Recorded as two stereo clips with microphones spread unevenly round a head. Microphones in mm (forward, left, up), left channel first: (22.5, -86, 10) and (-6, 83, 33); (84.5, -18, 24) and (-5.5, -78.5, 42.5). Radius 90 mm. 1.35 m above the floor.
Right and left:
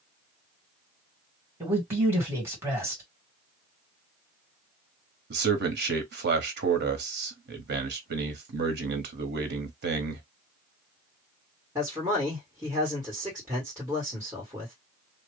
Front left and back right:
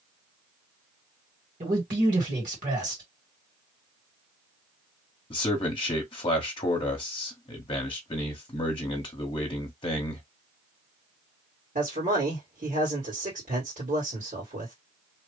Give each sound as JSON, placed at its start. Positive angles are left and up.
{"t": 1.6, "sound": "a man speaking", "azimuth_deg": 175, "distance_m": 1.9}
{"t": 5.3, "sound": "a man speaking", "azimuth_deg": 70, "distance_m": 1.1}
{"t": 11.8, "sound": "a man speaking", "azimuth_deg": 180, "distance_m": 1.6}